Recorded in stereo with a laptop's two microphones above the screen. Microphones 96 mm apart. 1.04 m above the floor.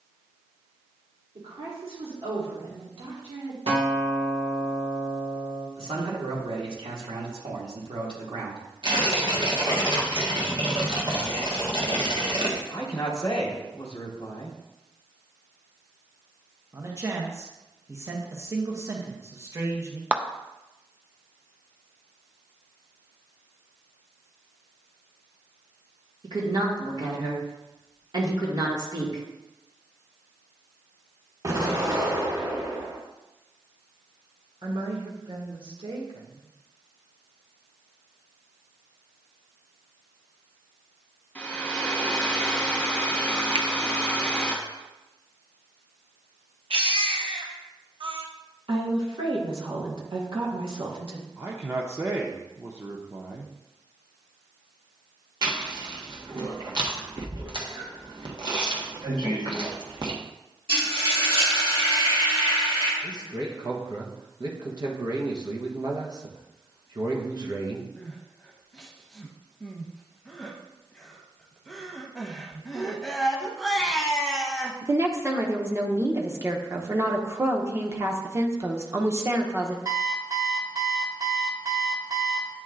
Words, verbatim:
The crisis was over, and the doctor had... The suncutter rubbed ready to cast around its horns and throw it to the ground. I cannot say, was the reply. On a chance, he sent a single sentence of strange... He could not look at her, and he could not speak. I might have been mistaken. I am afraid, Miss Holland, I've gotten myself into... I cannot say, was the reply. This great conqueror lived contemporaneously with Manasseh, during whose reign the next summer there was no need of a scarecrow, for not a crow came past the fence post on which Santa Claus had...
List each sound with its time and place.
1.4 s a woman speaking: 75° right (ahead or behind), 2.5 m
3.7 s a guitar: 85° right, 2 m
5.8 s a man speaking: 70° right (ahead or behind), 2 m
8.8 s tearing paper: 55° right (ahead or behind), 1.5 m
12.7 s a man speaking: 35° left (ahead or behind), 0.9 m
16.7 s a man speaking: 30° right (ahead or behind), 1.2 m
20.1 s a clap: 10° right (ahead or behind), 0.5 m
26.2 s a woman speaking: 50° right (ahead or behind), 2 m
31.4 s an explosion: 45° right (ahead or behind), 1.6 m
34.6 s a woman speaking: 55° right (ahead or behind), 1.6 m
41.4 s a hair dryer: 10° left (ahead or behind), 1.5 m
43.5 s a finger snap: 60° right (ahead or behind), 0.7 m
46.7 s a baby crying: 65° right (ahead or behind), 0.8 m
48.7 s a woman speaking: 60° right (ahead or behind), 1.7 m
51.4 s a man speaking: 25° right (ahead or behind), 0.6 m
55.4 s chewing: 55° right (ahead or behind), 1.4 m
60.7 s frying: 65° right (ahead or behind), 2 m
63.0 s a man speaking: 45° right (ahead or behind), 1.3 m
68.0 s crying: 5° left (ahead or behind), 0.8 m
74.8 s a woman speaking: 25° right (ahead or behind), 0.8 m
79.8 s an alarm clock: 35° right (ahead or behind), 0.7 m